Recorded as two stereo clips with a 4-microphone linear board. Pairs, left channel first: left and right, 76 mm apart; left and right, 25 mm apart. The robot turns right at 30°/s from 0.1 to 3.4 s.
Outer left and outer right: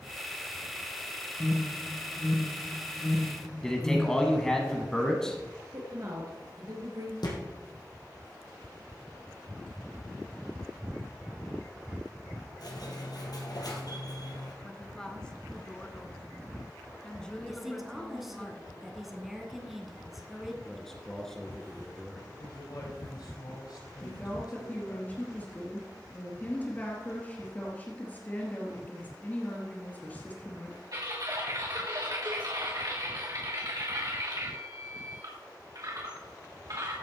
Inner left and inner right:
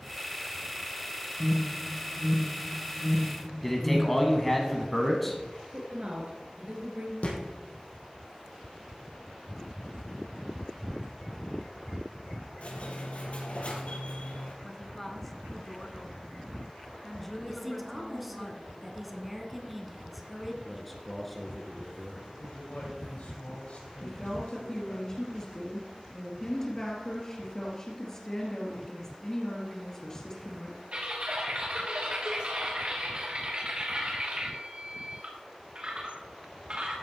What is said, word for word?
Did it take all you had for the birds? No. It seems almost certain that these American Indians hurried. Let us cross over to the door. He felt that the arrangement was good, and with him to back her, she felt she could stand out against any arguments her sister made.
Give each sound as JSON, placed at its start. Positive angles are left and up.
{"t": 1.4, "sound": "an alarm", "side_deg": 30, "distance_m": 1.9}
{"t": 3.6, "sound": "a man speaking", "side_deg": 5, "distance_m": 1.3}
{"t": 5.7, "sound": "a woman speaking", "side_deg": -55, "distance_m": 3.0}
{"t": 7.2, "sound": "a thud", "side_deg": 70, "distance_m": 3.0}
{"t": 12.6, "sound": "a squeak", "side_deg": 60, "distance_m": 2.0}
{"t": 14.6, "sound": "a woman speaking", "side_deg": 10, "distance_m": 1.4}
{"t": 17.5, "sound": "a woman speaking", "side_deg": -5, "distance_m": 1.9}
{"t": 20.6, "sound": "a man speaking", "side_deg": 5, "distance_m": 2.5}
{"t": 22.4, "sound": "a man speaking", "side_deg": 65, "distance_m": 5.0}
{"t": 24.0, "sound": "a woman speaking", "side_deg": 20, "distance_m": 2.5}
{"t": 30.9, "sound": "typing on a keyboard", "side_deg": -55, "distance_m": 4.0}